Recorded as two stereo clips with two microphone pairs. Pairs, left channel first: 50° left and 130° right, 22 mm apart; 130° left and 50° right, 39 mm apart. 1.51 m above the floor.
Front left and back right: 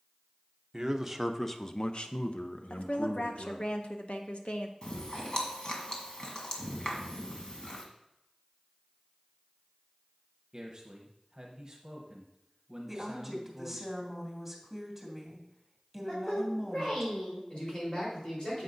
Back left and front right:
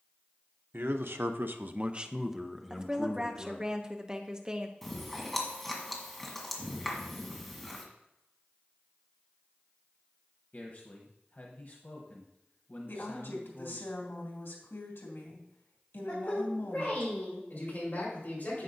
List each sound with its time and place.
0.7 s a man speaking: 60° right, 0.9 m; by 3.7 s 60° left, 1.7 m
2.7 s a woman speaking: 25° left, 1.0 m
4.8 s chewing: 50° left, 1.8 m
10.5 s a man speaking: 175° left, 1.0 m
12.9 s a woman speaking: 145° left, 2.5 m
16.1 s a woman speaking: 90° left, 2.5 m
17.5 s a man speaking: 100° left, 4 m